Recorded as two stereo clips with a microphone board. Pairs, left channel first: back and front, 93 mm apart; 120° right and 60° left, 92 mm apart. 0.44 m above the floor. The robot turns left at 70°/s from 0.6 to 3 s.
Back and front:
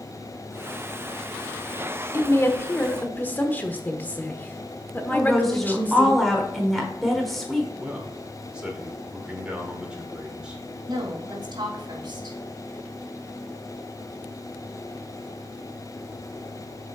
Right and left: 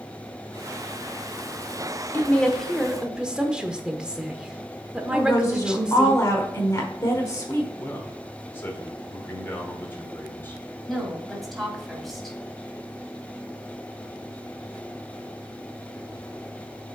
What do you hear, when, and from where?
2.1 s a woman speaking: 170° right, 1.1 m; by 6.1 s 130° left, 1.1 m
5.1 s a woman speaking: 95° right, 1.2 m
7.8 s a man speaking: 70° right, 1.7 m
10.9 s a woman speaking: 30° right, 2.5 m